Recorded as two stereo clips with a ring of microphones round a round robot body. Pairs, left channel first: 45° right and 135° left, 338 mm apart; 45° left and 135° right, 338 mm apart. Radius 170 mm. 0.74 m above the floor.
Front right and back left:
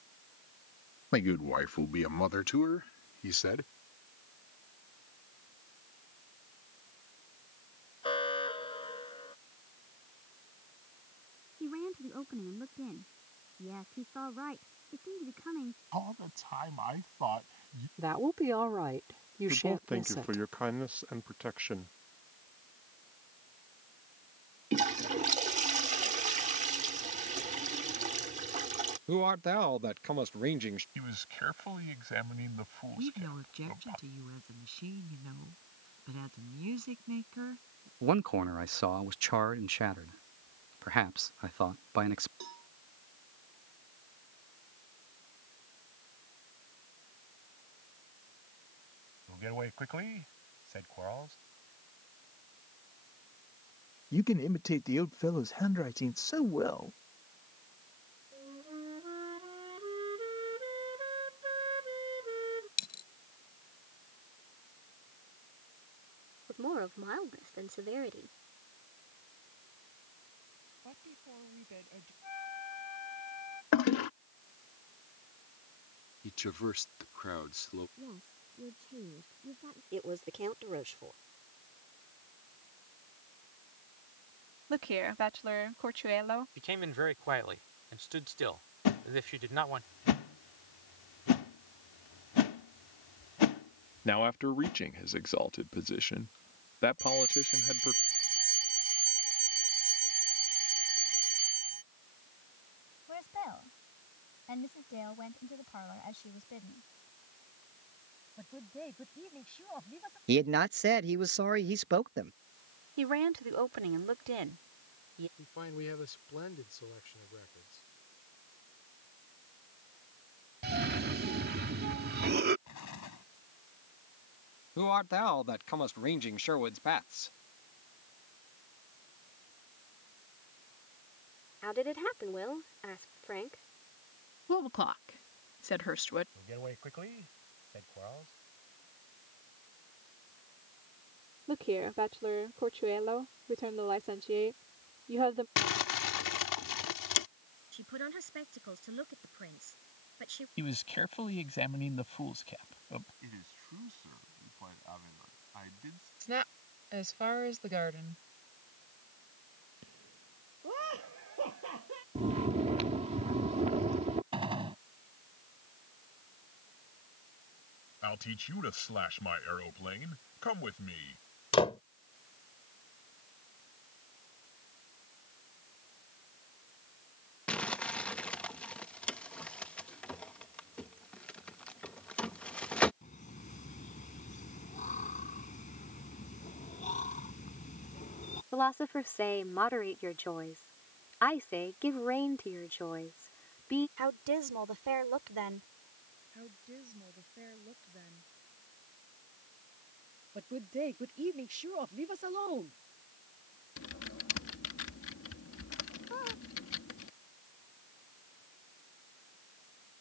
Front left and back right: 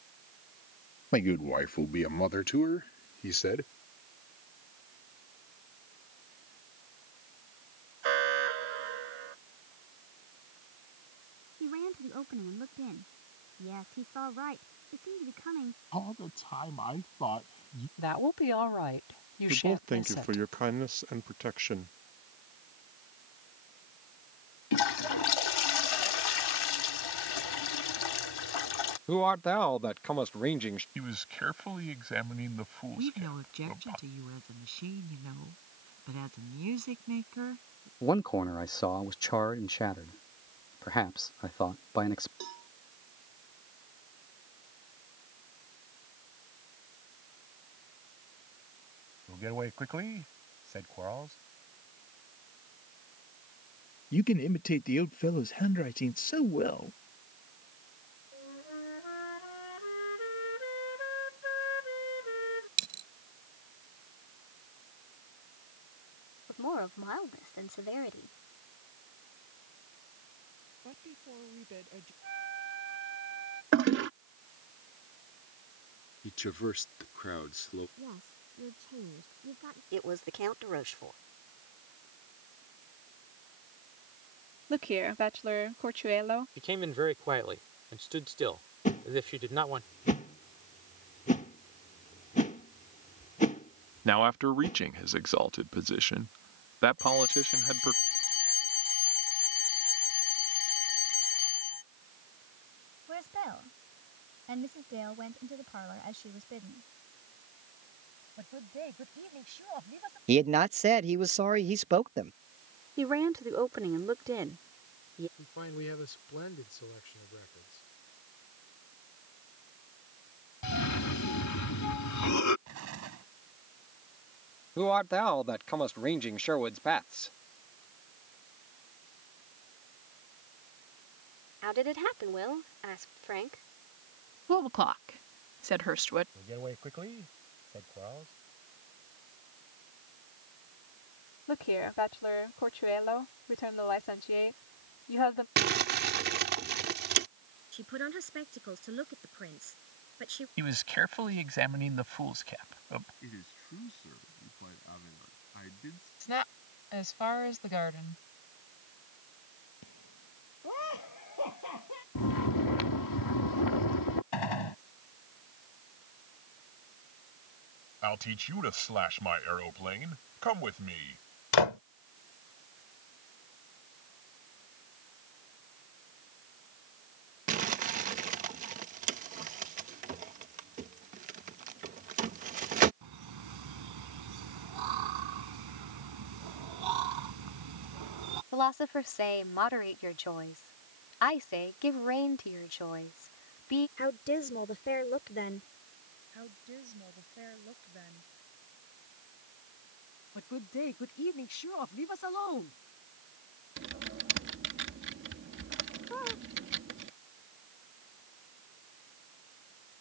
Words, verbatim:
"My good wife will be a mother to her," he said. He ran to the opening and looked in. Yes, he saw right. It seemed to be coming. All the time I thought... That will be all right. You we shan't both thank you it. for your kindness and protection. Who art thou that comest ranging? He was carefully examining the fool's We've no objection to you as a machine, you know, but as a music maker... One corner I saw was charred and shattered. Perhaps, I thought, by an explosion. "You'll get away quickly," said Quarles. "You can imitate the old fellow's handwriting so well." With more of mildness than severity. But before we bid adieu... He traversed the crowd slowly. Yes, you've changed. You've got... It was the Count de Rochefort. "Look here, Bachelor Corchuelo." She came in very quietly and stood still, as if she did not want... Now, after reaching his exalted position, that politician had... Per- Where's Belle? And Missus Dale went into the parlor as she was bidden. "A good day, good evening, sure. Leave us a-" He had not said he was sorry he spoke them. He ran to the opening and looked in. He... We find we have a splendid selection of records. Who art thou that comest ranging Sherwood's paths? "How did it happen, Will?" asked Frank. "Twelve o'clock," said Hurstwood. "We'll get away quickly," said Quarles. "Look here, Bachelor Corchuelo," returned the licentiate. "You have the..." She put on her spectacles to look at the prince, but she... He was carefully examining the fool's cap. Oh. "It is true, sir," replied Abelard. "I did..." "It's not as far as the garden." "I'll teach you to slash my aeroplane. Come with me." Philosophers say, moderate your joys. I say, give rein to your joys. Be... How dismal the fair looked then. How dismal the fair looked then. But good day, good evening, sure off, leave us alone.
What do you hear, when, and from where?
1.1 s a man speaking: 10° right; by 3.7 s 15° right
8.0 s an alarm: 120° right
11.6 s a woman speaking: 140° right
15.9 s a man speaking: 120° left
18.0 s a woman speaking: 55° left
19.5 s a man speaking: 145° right
24.7 s a toilet flushing: 65° left
29.1 s a man speaking: 130° left
30.9 s a man speaking: 135° left
33.0 s a woman speaking: 175° right
38.0 s a man speaking: 120° left
42.4 s a cowbell: straight behind
49.3 s a man speaking: 145° left
54.1 s a man speaking: 20° left
58.3 s a flute: 60° left
62.8 s a dropped coin: 90° right
66.5 s a woman speaking: 80° left
70.8 s a woman speaking: 170° left
72.2 s a flute: 80° right
73.7 s a toilet flushing: 75° right
76.2 s a man speaking: 5° right
78.0 s a woman speaking: 150° right
79.9 s a woman speaking: 155° right
84.7 s a woman speaking: 155° left
86.6 s a man speaking: 150° left
88.8 s a whoosh: 25° right
94.0 s a man speaking: 100° right
97.0 s a fire alarm: 65° left
103.1 s a woman speaking: 80° right
108.4 s a woman speaking: 130° right
110.3 s a man speaking: 170° left
113.0 s a woman speaking: 145° left
115.4 s a man speaking: straight ahead
120.6 s a cough: 75° left
122.7 s an explosion: 85° right
124.8 s a man speaking: 40° right
131.6 s a woman speaking: 130° right
134.5 s a woman speaking: 95° right
136.3 s a man speaking: 150° left
141.5 s a woman speaking: 60° left
145.6 s crumpling: 75° right
147.7 s a man speaking: 170° left
150.6 s a man speaking: 120° right
153.2 s a man speaking: 105° left
156.2 s a woman speaking: 70° left
159.8 s laughter: 85° left
162.2 s snoring: 65° left
164.3 s a gunshot: 60° left
168.0 s a man speaking: 95° right
171.5 s a door slam: 30° left
177.5 s crumpling: 125° right
183.0 s laughter: 115° right
188.5 s a woman speaking: 40° left
194.0 s a woman speaking: 105° left
196.3 s a woman speaking: 160° right
200.3 s a woman speaking: 70° left
203.8 s typing on a keyboard: 85° right
206.1 s a squeak: 40° right